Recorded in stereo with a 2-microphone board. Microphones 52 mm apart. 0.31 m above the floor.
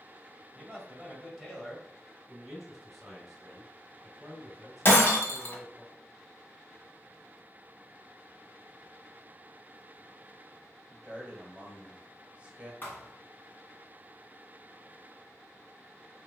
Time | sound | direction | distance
0.5 | a man speaking | 5° left (ahead or behind) | 2 m
2.3 | a man speaking | 5° right (ahead or behind) | 1.7 m
4.8 | breaking glass | 45° left (ahead or behind) | 1.0 m
10.9 | a man speaking | 25° right (ahead or behind) | 1.1 m
12.8 | a thud | 35° left (ahead or behind) | 1.4 m